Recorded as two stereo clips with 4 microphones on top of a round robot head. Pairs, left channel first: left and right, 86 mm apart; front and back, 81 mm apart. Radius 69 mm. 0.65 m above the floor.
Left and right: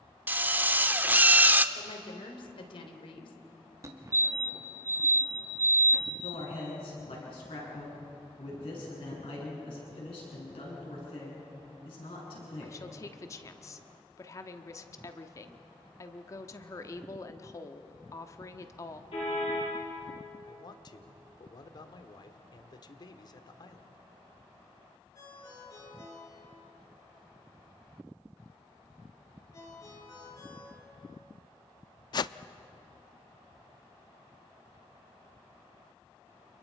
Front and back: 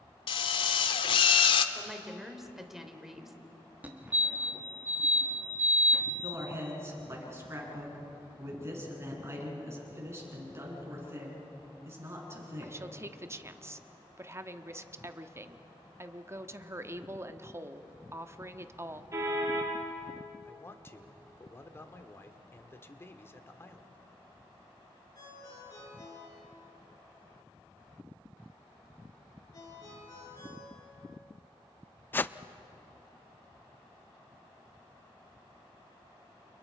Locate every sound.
0.3 s a drill: 20° right, 0.9 m
1.8 s a woman speaking: 95° left, 3 m
3.8 s a fire alarm: 120° right, 1.8 m
6.1 s a man speaking: 125° left, 7.5 m
12.6 s a woman speaking: 135° left, 1.3 m
19.1 s a car horn: 130° left, 7.5 m
20.4 s a man speaking: 60° left, 1.5 m
25.1 s a ringtone: 40° left, 7.5 m
32.1 s a whoosh: 65° left, 0.5 m